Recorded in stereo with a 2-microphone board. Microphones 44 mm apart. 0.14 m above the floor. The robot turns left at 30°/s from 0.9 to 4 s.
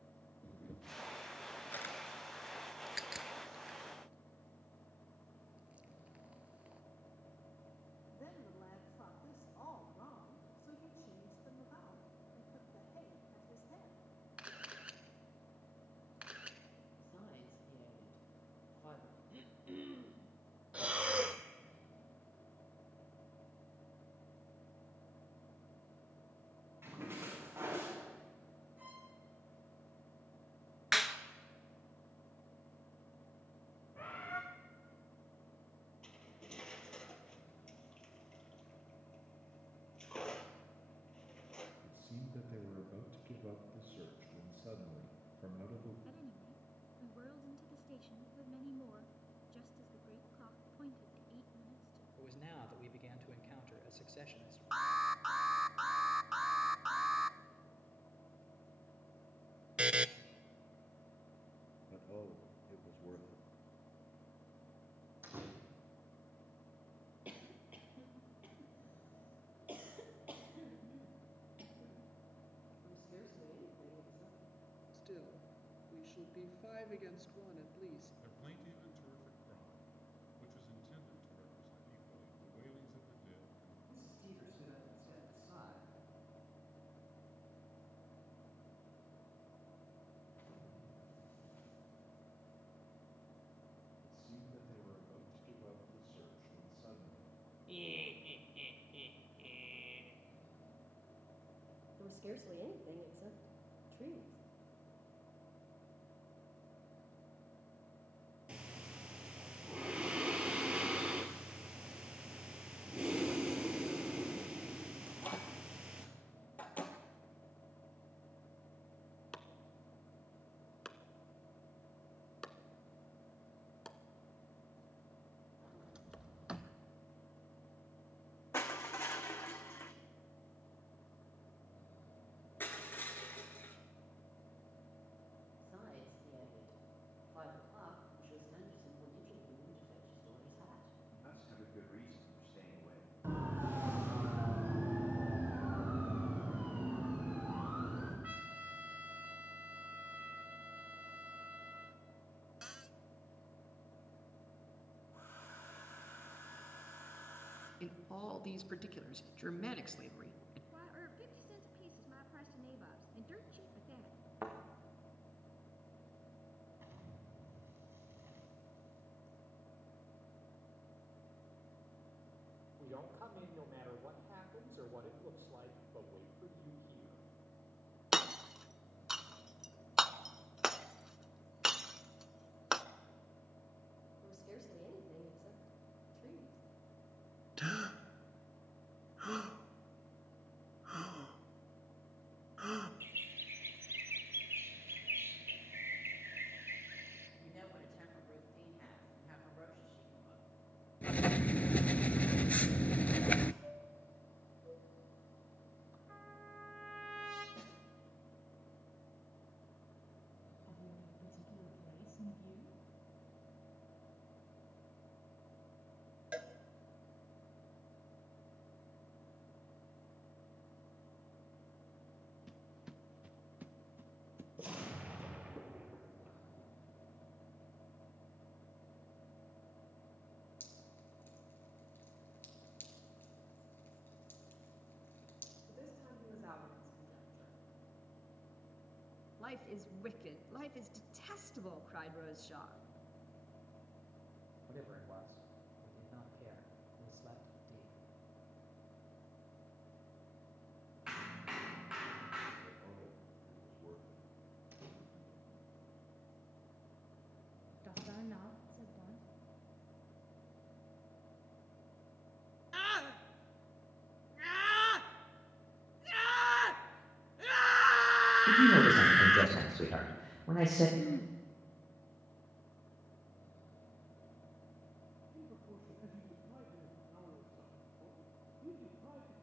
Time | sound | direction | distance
0.4 | a camera shutter | 35° left (ahead or behind) | 2.5 m
2.9 | a crack | centre (ahead or behind) | 0.7 m
8.1 | a woman speaking | 65° left (ahead or behind) | 5.5 m
14.4 | a camera shutter | 30° right (ahead or behind) | 1.5 m
17.0 | a woman speaking | 50° left (ahead or behind) | 3.5 m
19.3 | throat clearing | 35° right (ahead or behind) | 2 m
20.7 | breathing | 30° right (ahead or behind) | 1.5 m
26.8 | a splash | 70° right (ahead or behind) | 8.5 m
28.8 | a violin | 40° right (ahead or behind) | 4.5 m
30.9 | a clap | 5° right (ahead or behind) | 1.6 m
34.0 | a bird | 45° left (ahead or behind) | 5 m
36.0 | cutlery clinking | 20° left (ahead or behind) | 2.5 m
41.8 | a man speaking | 50° right (ahead or behind) | 2.5 m
46.0 | a woman speaking | 10° right (ahead or behind) | 1.2 m
52.2 | a man speaking | 25° left (ahead or behind) | 2 m
54.7 | an alarm | 10° right (ahead or behind) | 0.7 m
59.8 | a buzzer | 30° right (ahead or behind) | 0.5 m
61.9 | a man speaking | 60° left (ahead or behind) | 2 m
65.2 | a door slam | 50° right (ahead or behind) | 4.5 m
67.2 | a cough | 40° right (ahead or behind) | 4 m
72.8 | a woman speaking | 35° left (ahead or behind) | 6 m
74.9 | a woman speaking | 5° left (ahead or behind) | 1.9 m
78.2 | a man speaking | 5° left (ahead or behind) | 2.5 m
83.9 | a man speaking | 75° right (ahead or behind) | 9.5 m
90.3 | an explosion | 45° left (ahead or behind) | 4.5 m
94.0 | a man speaking | 10° left (ahead or behind) | 6.5 m
97.7 | laughter | 15° right (ahead or behind) | 3.5 m
102.0 | a woman speaking | 60° right (ahead or behind) | 3.5 m
108.5 | breathing | 25° right (ahead or behind) | 3 m
115.1 | a microwave | 35° left (ahead or behind) | 3 m
119.3 | chopping | 15° left (ahead or behind) | 1.3 m
125.6 | a sliding door | 20° right (ahead or behind) | 1.3 m
128.5 | crushing | 70° left (ahead or behind) | 1.7 m
132.6 | crushing | 50° left (ahead or behind) | 2.5 m
135.6 | a woman speaking | 35° right (ahead or behind) | 8 m
141.1 | a man speaking | 40° left (ahead or behind) | 7 m
143.2 | a siren | 70° right (ahead or behind) | 6 m
148.2 | a trumpet | 40° right (ahead or behind) | 1.8 m
152.6 | a cupboard door | 15° right (ahead or behind) | 0.7 m
155.1 | a hair dryer | 65° left (ahead or behind) | 4.5 m
157.8 | a man speaking | 20° left (ahead or behind) | 1.4 m
160.7 | a woman speaking | 35° right (ahead or behind) | 1.2 m
164.4 | a thud | 55° right (ahead or behind) | 5 m
166.8 | an explosion | 65° right (ahead or behind) | 4.5 m
172.8 | a man speaking | 65° right (ahead or behind) | 5 m
178.1 | hammering | 10° right (ahead or behind) | 0.6 m
184.2 | a woman speaking | 10° right (ahead or behind) | 6 m
187.6 | a gasp | 15° right (ahead or behind) | 1.3 m
193.0 | a bird | 70° right (ahead or behind) | 1.3 m
197.4 | a woman speaking | 5° left (ahead or behind) | 9 m
201.0 | writing | 35° left (ahead or behind) | 0.5 m
203.6 | a chime | 50° right (ahead or behind) | 3 m
206.1 | a trumpet | 15° right (ahead or behind) | 5.5 m
207.6 | a snare drum | 5° left (ahead or behind) | 9.5 m
210.7 | a woman speaking | 55° left (ahead or behind) | 4 m
216.3 | a cowbell | 30° right (ahead or behind) | 1.3 m
222.5 | footsteps | 5° left (ahead or behind) | 0.7 m
224.6 | an explosion | 35° right (ahead or behind) | 3.5 m
230.6 | dripping | 55° left (ahead or behind) | 2 m
235.7 | a woman speaking | 75° right (ahead or behind) | 7 m
239.4 | a woman speaking | centre (ahead or behind) | 1.3 m
244.7 | a man speaking | 70° right (ahead or behind) | 5 m
251.1 | hammering | 20° right (ahead or behind) | 6.5 m
252.6 | a man speaking | 55° right (ahead or behind) | 7.5 m
254.7 | a door slam | 60° right (ahead or behind) | 2.5 m
257.8 | a woman speaking | 45° right (ahead or behind) | 2.5 m
262.7 | a scream | 5° left (ahead or behind) | 1.3 m
268.5 | a man speaking | centre (ahead or behind) | 6 m
271.0 | throat clearing | 55° left (ahead or behind) | 1.9 m
275.3 | a man speaking | 55° right (ahead or behind) | 3.5 m